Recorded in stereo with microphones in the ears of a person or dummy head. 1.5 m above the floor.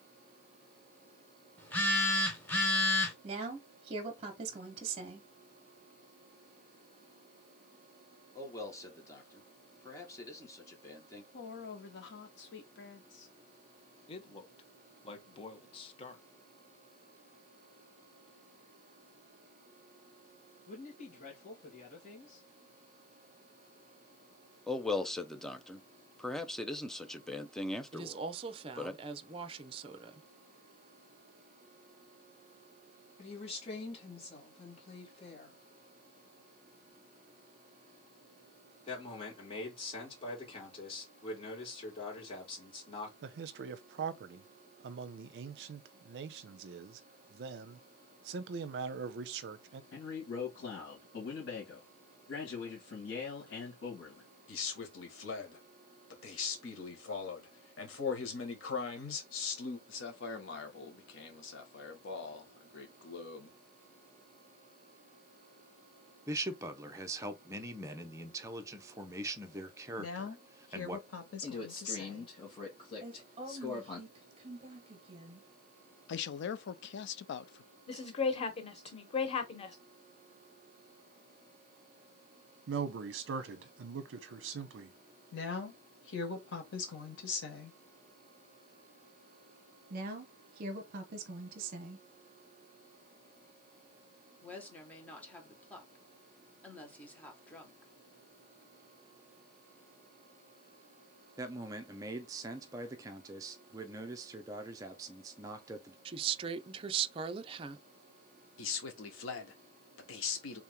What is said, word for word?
Now, hear what Papa's going to say. Oh, well, said the doctor. Perhaps it isn't such a bad thing. Pour over the hot sweetbreads. It looked like boiled starch. Wouldn't it be dreadful for the other things? Oh, well, said the doctor. Perhaps it isn't such a bad thing after all. It is also found but I... as washing soda. But he restrained himself and played fair. That moment, a maid sent by the Countess, who had noticed her daughter's absence, knocked. The history of property among the ancient nations is, then, simply a matter of research and... Henry Rowe Cloud, a Winnebago, graduated from Yale and Oberlin. He swiftly fled, but they speedily followed, and for his many crimes, slew... The sapphire marble became a sapphire ball, a great globe. Bishop Butler has helped many men in the intelligent formation of their character. Now, and what, what Papa's into it streamed, over it clicked, score upon... Come back again. I shall therefore cast about for... This is great happiness to me, great happiness. Melbury started and looked at her simply. Now, hear what Papa's going to say. Now, hear what Papa's going to say. Wesner may not have the pluck, unless he's half drunk. That moment, a maid sent by the Countess, who had noticed her daughter's absence, knocked at the... She straightened her scarlet hat. He swiftly fled, but they speedily...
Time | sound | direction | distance
1.6 | a phone buzzing | 10° left (ahead or behind) | 0.9 m
3.2 | a woman speaking | 40° right (ahead or behind) | 1.3 m
8.3 | a man speaking | 15° left (ahead or behind) | 1.8 m
11.3 | a woman speaking | 70° left (ahead or behind) | 1.3 m
14.1 | a man speaking | 30° left (ahead or behind) | 1.1 m
20.7 | a man speaking | 40° left (ahead or behind) | 1.9 m
24.7 | a man speaking | centre (ahead or behind) | 0.6 m
27.9 | a woman speaking | 40° right (ahead or behind) | 0.7 m
33.2 | a woman speaking | 35° left (ahead or behind) | 3 m
38.9 | a man speaking | 35° left (ahead or behind) | 2.5 m
43.2 | a man speaking | 65° right (ahead or behind) | 0.6 m
49.9 | a man speaking | 80° left | 2 m
54.5 | a man speaking | 85° left | 1.7 m
59.9 | a man speaking | 75° left (ahead or behind) | 1.5 m
66.3 | a man speaking | 20° right (ahead or behind) | 0.8 m
70.0 | a woman speaking | 80° left | 1.3 m
71.4 | a man speaking | 25° left (ahead or behind) | 1.6 m
73.0 | a woman speaking | 40° right (ahead or behind) | 1.6 m
76.1 | a man speaking | 70° left (ahead or behind) | 0.6 m
77.9 | a woman speaking | 35° left (ahead or behind) | 0.9 m
82.7 | a man speaking | 75° right (ahead or behind) | 0.6 m
85.3 | a woman speaking | 80° left | 1.8 m
89.9 | a woman speaking | 60° right (ahead or behind) | 0.8 m
94.4 | a woman speaking | 10° left (ahead or behind) | 1.7 m
101.4 | a man speaking | 20° right (ahead or behind) | 0.5 m
106.0 | a woman speaking | 35° right (ahead or behind) | 0.5 m
108.6 | a man speaking | 80° left | 1.2 m